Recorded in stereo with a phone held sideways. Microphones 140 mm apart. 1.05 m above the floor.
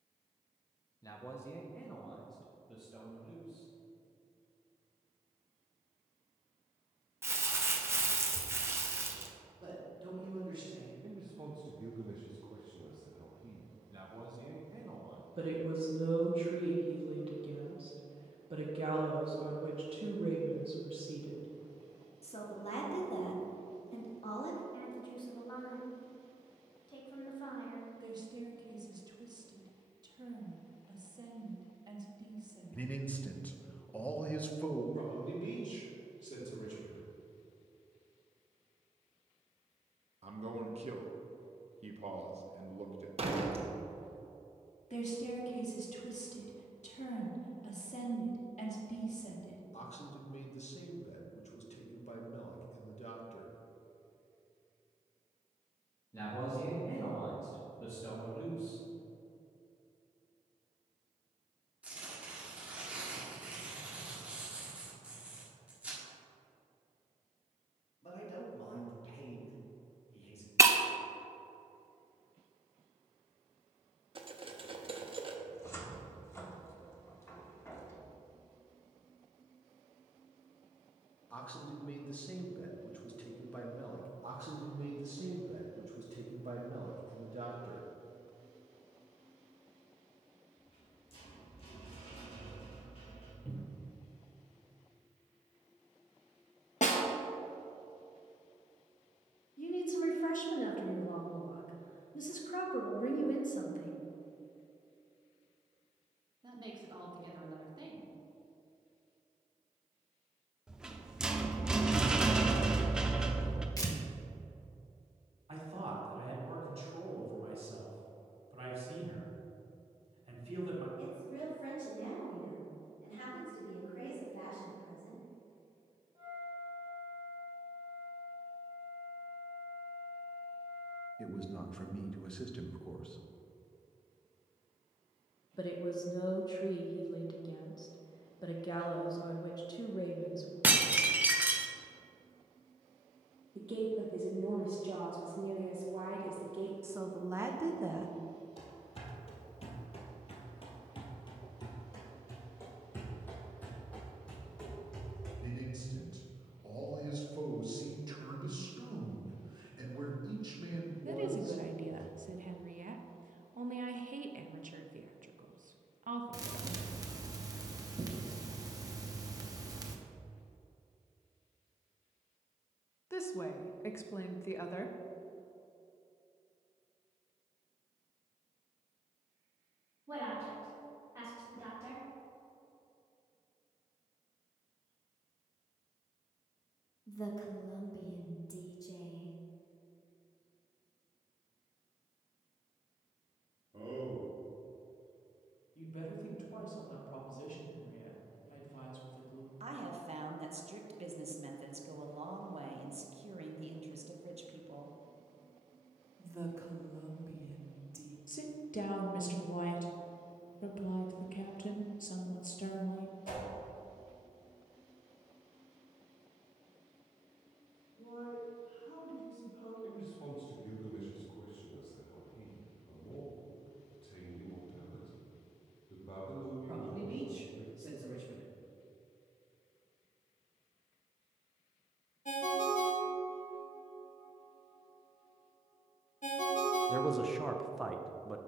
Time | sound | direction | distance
1.0 | a man speaking | 25° left (ahead or behind) | 0.7 m
7.2 | crumpling | 20° right (ahead or behind) | 0.8 m
9.6 | a man speaking | 35° right (ahead or behind) | 2 m
11.0 | a man speaking | 35° right (ahead or behind) | 0.7 m
13.9 | a man speaking | 30° right (ahead or behind) | 1.0 m
15.4 | a woman speaking | 45° right (ahead or behind) | 1.0 m
22.2 | a woman speaking | 50° left (ahead or behind) | 1.4 m
24.7 | a woman speaking | 35° left (ahead or behind) | 1.4 m
28.0 | a woman speaking | 30° right (ahead or behind) | 1.2 m
32.7 | a man speaking | 10° left (ahead or behind) | 0.7 m
34.9 | a man speaking | 65° left (ahead or behind) | 2 m
40.2 | a man speaking | 55° right (ahead or behind) | 0.7 m
43.2 | a door slam | 50° right (ahead or behind) | 1.0 m
44.9 | a woman speaking | 60° left (ahead or behind) | 1.8 m
49.7 | a man speaking | 60° left (ahead or behind) | 1.1 m
56.1 | a man speaking | 20° left (ahead or behind) | 2 m
61.8 | tearing paper | 10° right (ahead or behind) | 1.6 m
68.0 | a man speaking | 50° left (ahead or behind) | 2 m
70.6 | breaking glass | 20° right (ahead or behind) | 0.7 m
74.2 | cutlery clinking | 40° right (ahead or behind) | 0.7 m
75.5 | a cupboard door | 20° left (ahead or behind) | 1.0 m
81.3 | a man speaking | 10° left (ahead or behind) | 1.3 m
84.2 | a man speaking | 60° right (ahead or behind) | 0.9 m
90.6 | a rattle | 45° left (ahead or behind) | 2.5 m
93.5 | a cupboard door | 10° left (ahead or behind) | 1.0 m
96.8 | a snare drum | 65° left (ahead or behind) | 0.9 m
99.6 | a woman speaking | 75° left (ahead or behind) | 1.1 m
106.4 | a woman speaking | 35° right (ahead or behind) | 1.4 m
110.7 | a rattle | 5° right (ahead or behind) | 0.6 m
113.8 | tearing paper | 25° left (ahead or behind) | 1.0 m
115.5 | a man speaking | 45° right (ahead or behind) | 2.5 m
121.0 | a woman speaking | 80° left | 2.5 m
126.2 | a flute | 35° right (ahead or behind) | 1.3 m
131.2 | a man speaking | 5° left (ahead or behind) | 0.8 m
135.6 | a woman speaking | 30° left (ahead or behind) | 0.6 m
140.6 | dishes clattering | 15° right (ahead or behind) | 0.6 m
143.6 | a woman speaking | 40° right (ahead or behind) | 1.2 m
146.8 | a woman speaking | 20° right (ahead or behind) | 0.5 m
148.6 | running footsteps | 45° left (ahead or behind) | 1.9 m
155.4 | a man speaking | 30° right (ahead or behind) | 1.4 m
161.1 | a woman speaking | 75° right (ahead or behind) | 0.6 m
166.3 | a thud | 25° right (ahead or behind) | 0.7 m
173.1 | a woman speaking | 20° left (ahead or behind) | 0.6 m
180.1 | a woman speaking | 20° right (ahead or behind) | 2.5 m
187.1 | a woman speaking | 30° left (ahead or behind) | 0.9 m
193.7 | a man speaking | 35° right (ahead or behind) | 2 m
195.8 | a woman speaking | 70° left (ahead or behind) | 1.8 m
199.6 | a woman speaking | 50° right (ahead or behind) | 0.9 m
206.2 | a woman speaking | 20° right (ahead or behind) | 1.2 m
208.3 | a woman speaking | 80° left | 0.8 m
213.3 | a whoosh | 80° left | 1.7 m
218.0 | a woman speaking | 60° left (ahead or behind) | 2.5 m
219.8 | a man speaking | 45° left (ahead or behind) | 1.6 m
226.7 | a man speaking | 25° right (ahead or behind) | 2 m
232.2 | a ringtone | 65° left (ahead or behind) | 0.9 m
236.9 | a man speaking | centre (ahead or behind) | 0.5 m